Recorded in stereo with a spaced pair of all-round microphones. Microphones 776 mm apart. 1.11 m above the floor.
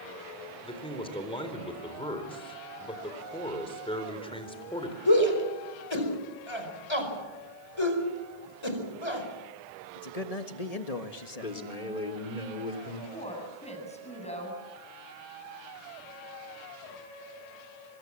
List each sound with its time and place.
0.6 s a man speaking: 5° left (ahead or behind), 4 m
5.0 s a shout: 35° left (ahead or behind), 5 m
10.0 s a man speaking: 50° left (ahead or behind), 1.7 m
11.4 s a man speaking: 85° left, 3.5 m
13.1 s a woman speaking: 10° left (ahead or behind), 7.5 m